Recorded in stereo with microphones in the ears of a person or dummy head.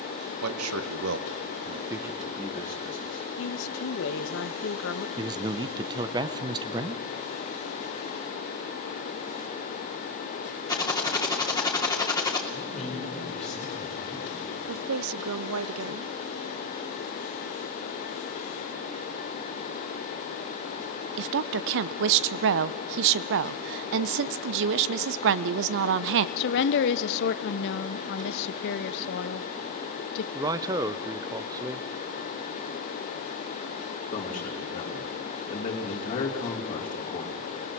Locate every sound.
0.4 s a man speaking: 85° right, 1.9 m; by 3.3 s 25° left (ahead or behind), 2.5 m
3.4 s a woman speaking: 70° left (ahead or behind), 1.5 m
5.2 s a man speaking: 25° right (ahead or behind), 0.8 m
10.7 s typing on a keyboard: 20° left (ahead or behind), 2 m
12.5 s a man speaking: 5° left (ahead or behind), 7 m
14.7 s a woman speaking: 85° right, 0.7 m
21.2 s a woman speaking: 55° right (ahead or behind), 0.6 m
26.4 s a woman speaking: 60° left (ahead or behind), 0.9 m
30.4 s a man speaking: 20° right (ahead or behind), 0.6 m
34.1 s a man speaking: 40° left (ahead or behind), 3 m